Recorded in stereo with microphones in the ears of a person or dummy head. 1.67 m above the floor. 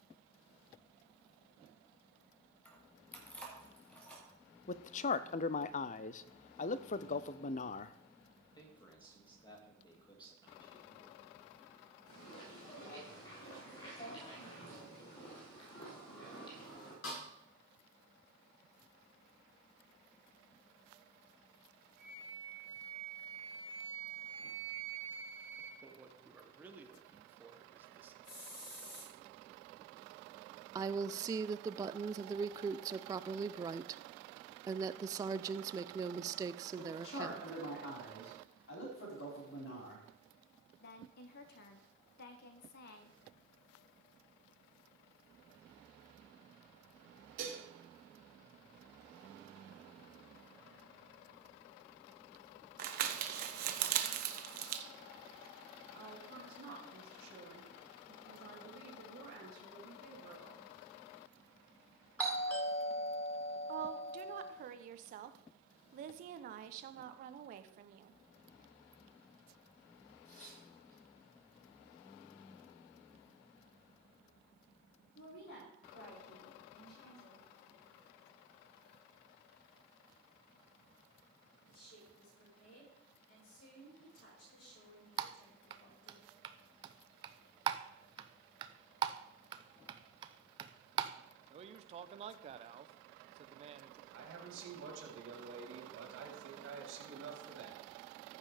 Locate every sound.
2.6 s keys jangling: 10° left (ahead or behind), 1.6 m
4.7 s a man speaking: 45° left (ahead or behind), 0.5 m
8.6 s a man speaking: 25° left (ahead or behind), 2.5 m
12.1 s footsteps: 35° left (ahead or behind), 7 m; by 16.9 s 25° left (ahead or behind), 3.5 m
17.0 s a snare drum: 85° left, 2.5 m
22.0 s a flute: 65° right (ahead or behind), 1.7 m
25.8 s a man speaking: 10° right (ahead or behind), 1.3 m
28.2 s a hiss: 65° left (ahead or behind), 5.5 m
30.8 s a woman speaking: 20° right (ahead or behind), 0.5 m
36.8 s a man speaking: 80° left, 4.5 m
40.8 s a woman speaking: 65° left (ahead or behind), 1.3 m
47.4 s dishes clattering: 45° right (ahead or behind), 3 m
52.8 s crumpling: 50° right (ahead or behind), 1.0 m
56.0 s a woman speaking: 55° right (ahead or behind), 2.5 m
62.2 s a doorbell: 5° left (ahead or behind), 2 m
63.7 s a woman speaking: 50° right (ahead or behind), 0.7 m
70.2 s tearing paper: 40° left (ahead or behind), 5 m
75.2 s a woman speaking: 65° left (ahead or behind), 5.5 m
81.7 s a woman speaking: 70° left (ahead or behind), 6 m
85.2 s typing on a keyboard: 30° right (ahead or behind), 0.5 m
91.5 s a man speaking: 35° right (ahead or behind), 0.6 m
94.1 s a man speaking: 75° right (ahead or behind), 3.5 m